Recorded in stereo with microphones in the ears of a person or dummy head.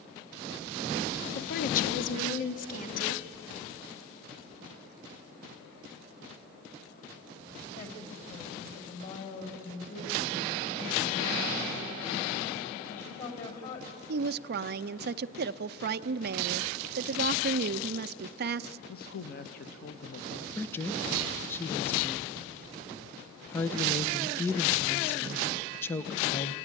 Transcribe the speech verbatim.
The furniture was worn and scanty. He was crying in such a pitiful, frightened manner that the doctor knew he must be fast. The schoolmaster told them about Bridget. She was hide your nose and eat it, choke on.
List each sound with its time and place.
1.4 s a woman speaking: 55° left (ahead or behind), 1.6 m
7.7 s a woman speaking: 45° left (ahead or behind), 6 m
14.1 s a woman speaking: 60° right (ahead or behind), 0.5 m
18.9 s a woman speaking: 50° left (ahead or behind), 1.1 m
20.6 s a woman speaking: 15° left (ahead or behind), 0.9 m